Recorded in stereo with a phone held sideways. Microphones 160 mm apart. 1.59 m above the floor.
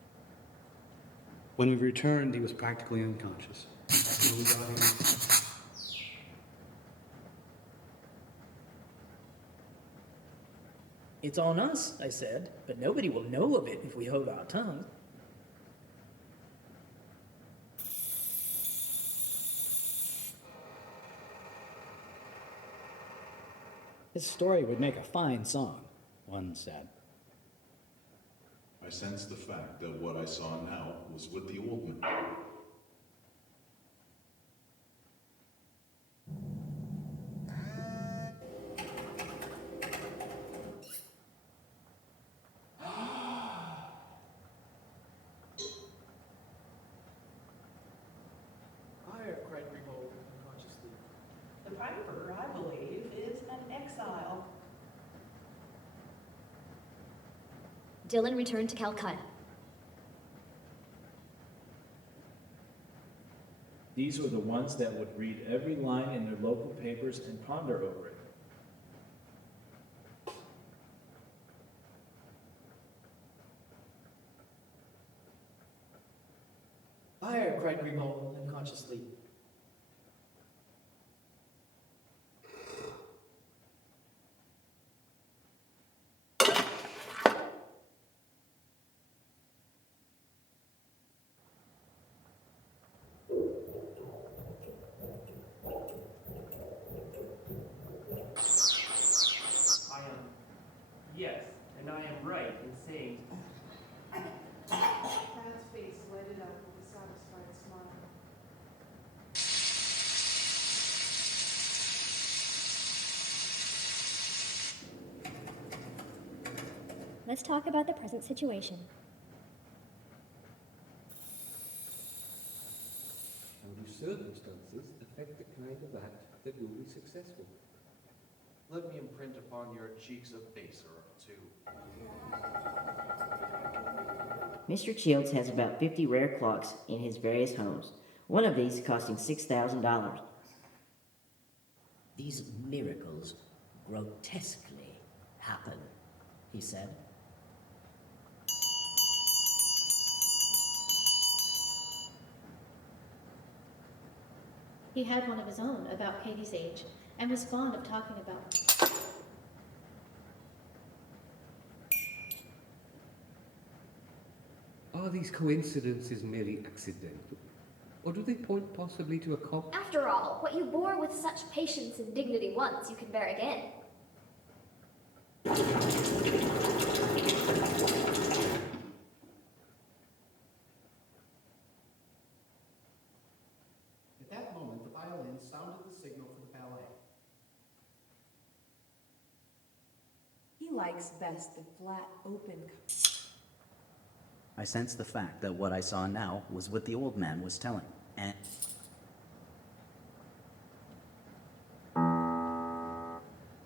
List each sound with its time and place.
1.6 s a man speaking: 40° left (ahead or behind), 0.6 m; by 4.9 s 85° left, 2.5 m
3.9 s writing: 75° right (ahead or behind), 0.8 m
5.7 s a bird: 20° left (ahead or behind), 7.5 m
11.2 s a man speaking: 60° right (ahead or behind), 0.9 m
17.8 s keys jangling: 45° left (ahead or behind), 1.3 m
20.4 s a squeak: 35° left (ahead or behind), 9 m
24.1 s a man speaking: 50° left (ahead or behind), 0.5 m
28.8 s a man speaking: 55° left (ahead or behind), 4.5 m
32.0 s a clunk: 45° right (ahead or behind), 1.8 m
36.3 s a phone buzzing: 20° left (ahead or behind), 1.6 m
38.4 s typing on a keyboard: 60° left (ahead or behind), 4.5 m
40.8 s cutlery clinking: 5° left (ahead or behind), 3 m
42.8 s a gasp: 25° right (ahead or behind), 6 m
45.6 s a cowbell: 10° left (ahead or behind), 8.5 m
49.1 s a man speaking: 10° right (ahead or behind), 4.5 m
51.6 s a woman speaking: 40° right (ahead or behind), 9 m
58.0 s a woman speaking: 5° right (ahead or behind), 1.4 m
64.0 s a man speaking: 65° right (ahead or behind), 2 m
70.3 s a snare drum: 45° right (ahead or behind), 2.5 m
77.2 s a man speaking: 55° right (ahead or behind), 4 m
82.4 s breathing: 65° left (ahead or behind), 3 m
86.4 s dishes clattering: centre (ahead or behind), 0.9 m
93.0 s scissors: 65° left (ahead or behind), 6.5 m
98.4 s an alarm: 25° right (ahead or behind), 0.9 m
99.9 s a man speaking: 20° left (ahead or behind), 9.5 m
103.3 s a cough: 20° right (ahead or behind), 5.5 m
105.3 s a woman speaking: 5° left (ahead or behind), 5 m
109.3 s frying: 75° left (ahead or behind), 2 m
114.8 s typing on a keyboard: 60° left (ahead or behind), 3.5 m
117.3 s a woman speaking: 45° right (ahead or behind), 0.7 m
121.1 s keys jangling: 15° right (ahead or behind), 7.5 m
123.6 s a man speaking: 70° right (ahead or behind), 1.7 m
128.7 s a man speaking: 5° right (ahead or behind), 4.5 m
131.7 s tapping: 70° left (ahead or behind), 2.5 m
134.7 s a man speaking: 45° left (ahead or behind), 0.8 m
140.3 s whispering: 20° right (ahead or behind), 1.8 m
142.2 s a man speaking: 65° left (ahead or behind), 1.6 m
148.5 s a bell: 40° left (ahead or behind), 0.7 m
154.9 s a woman speaking: 45° left (ahead or behind), 2.5 m
158.5 s breaking glass: 30° right (ahead or behind), 1.0 m
161.9 s a chime: 45° left (ahead or behind), 0.7 m
164.9 s a man speaking: 70° right (ahead or behind), 0.8 m
169.7 s a woman speaking: 10° right (ahead or behind), 3 m
175.4 s boiling: 40° left (ahead or behind), 4 m
178.7 s a drawer: 50° right (ahead or behind), 6 m
184.2 s a man speaking: 50° right (ahead or behind), 6.5 m
190.6 s a woman speaking: 60° left (ahead or behind), 2 m
192.9 s a pop: 40° right (ahead or behind), 0.8 m
194.6 s a man speaking: 15° left (ahead or behind), 0.7 m
198.4 s a dropped coin: 30° left (ahead or behind), 4 m
201.9 s a piano: 10° left (ahead or behind), 1.2 m